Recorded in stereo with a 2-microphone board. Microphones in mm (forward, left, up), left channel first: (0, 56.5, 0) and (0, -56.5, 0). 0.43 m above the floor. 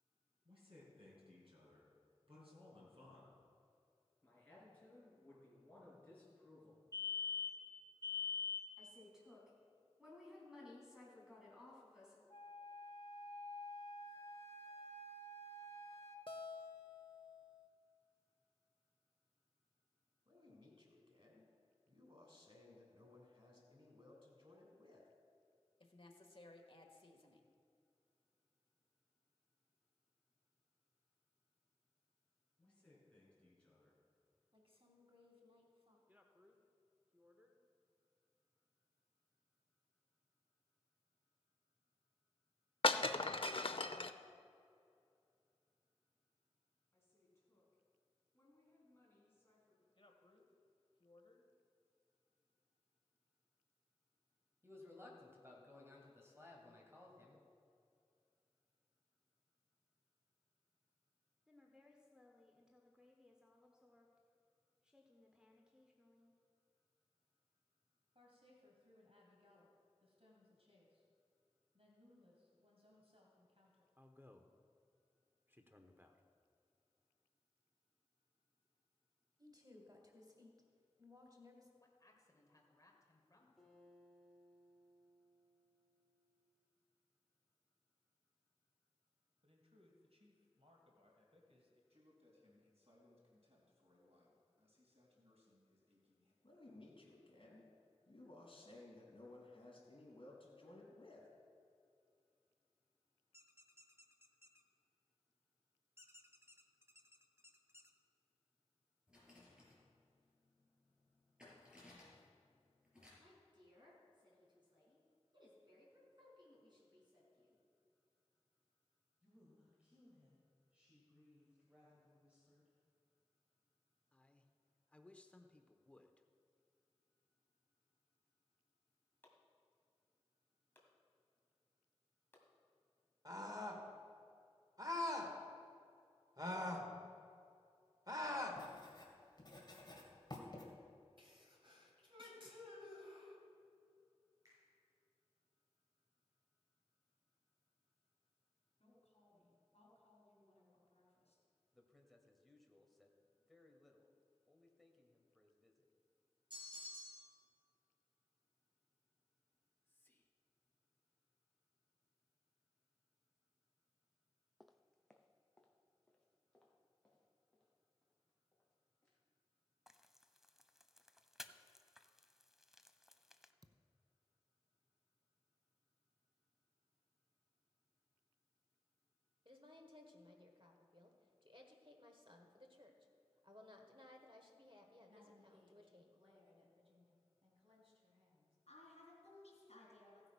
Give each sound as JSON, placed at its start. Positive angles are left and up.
{"t": 0.5, "sound": "a man speaking", "side_deg": -55, "distance_m": 5.0}
{"t": 4.2, "sound": "a man speaking", "side_deg": 15, "distance_m": 5.5}
{"t": 6.9, "sound": "a fire alarm", "side_deg": 25, "distance_m": 5.0}
{"t": 8.8, "sound": "a woman speaking", "side_deg": -5, "distance_m": 4.0}
{"t": 12.3, "sound": "a flute", "side_deg": 55, "distance_m": 1.1}
{"t": 16.3, "sound": "a guitar", "side_deg": 50, "distance_m": 0.6}
{"t": 20.2, "sound": "a man speaking", "side_deg": -50, "distance_m": 3.0}
{"t": 25.8, "sound": "a woman speaking", "side_deg": 50, "distance_m": 1.4}
{"t": 32.6, "sound": "a man speaking", "side_deg": 10, "distance_m": 5.0}
{"t": 34.5, "sound": "a woman speaking", "side_deg": -55, "distance_m": 2.5}
{"t": 36.1, "sound": "a woman speaking", "side_deg": -15, "distance_m": 1.1}
{"t": 42.8, "sound": "breaking glass", "side_deg": 50, "distance_m": 0.5}
{"t": 46.9, "sound": "a woman speaking", "side_deg": 20, "distance_m": 5.0}
{"t": 50.0, "sound": "a woman speaking", "side_deg": 50, "distance_m": 1.7}
{"t": 54.6, "sound": "a man speaking", "side_deg": -25, "distance_m": 2.5}
{"t": 61.5, "sound": "a woman speaking", "side_deg": -10, "distance_m": 1.1}
{"t": 68.2, "sound": "a woman speaking", "side_deg": -65, "distance_m": 2.0}
{"t": 74.0, "sound": "a man speaking", "side_deg": -20, "distance_m": 0.8}
{"t": 79.4, "sound": "a woman speaking", "side_deg": -35, "distance_m": 2.0}
{"t": 81.8, "sound": "a man speaking", "side_deg": 30, "distance_m": 2.0}
{"t": 83.6, "sound": "a guitar", "side_deg": 0, "distance_m": 4.0}
{"t": 89.4, "sound": "a man speaking", "side_deg": -65, "distance_m": 1.8}
{"t": 91.9, "sound": "a man speaking", "side_deg": -65, "distance_m": 3.5}
{"t": 96.4, "sound": "a man speaking", "side_deg": 50, "distance_m": 3.5}
{"t": 103.3, "sound": "a squeak", "side_deg": -25, "distance_m": 0.9}
{"t": 109.1, "sound": "a rattle", "side_deg": -10, "distance_m": 4.5}
{"t": 113.2, "sound": "a woman speaking", "side_deg": -45, "distance_m": 4.5}
{"t": 119.2, "sound": "a woman speaking", "side_deg": -10, "distance_m": 2.5}
{"t": 124.1, "sound": "a man speaking", "side_deg": 10, "distance_m": 0.8}
{"t": 129.2, "sound": "chopping", "side_deg": 20, "distance_m": 1.9}
{"t": 133.2, "sound": "a scream", "side_deg": -35, "distance_m": 1.5}
{"t": 138.6, "sound": "writing", "side_deg": 40, "distance_m": 2.0}
{"t": 141.2, "sound": "a sneeze", "side_deg": -50, "distance_m": 3.0}
{"t": 144.4, "sound": "a finger snap", "side_deg": -30, "distance_m": 5.5}
{"t": 148.8, "sound": "a woman speaking", "side_deg": 65, "distance_m": 4.0}
{"t": 151.7, "sound": "a man speaking", "side_deg": 0, "distance_m": 1.6}
{"t": 156.5, "sound": "a bell", "side_deg": -45, "distance_m": 4.0}
{"t": 159.5, "sound": "whispering", "side_deg": 15, "distance_m": 0.8}
{"t": 164.6, "sound": "footsteps", "side_deg": 0, "distance_m": 0.6}
{"t": 169.9, "sound": "frying", "side_deg": -5, "distance_m": 0.6}
{"t": 173.6, "sound": "a thud", "side_deg": -40, "distance_m": 0.8}
{"t": 179.4, "sound": "a woman speaking", "side_deg": -50, "distance_m": 1.4}
{"t": 185.1, "sound": "a woman speaking", "side_deg": -60, "distance_m": 3.0}
{"t": 188.7, "sound": "a woman speaking", "side_deg": 75, "distance_m": 3.5}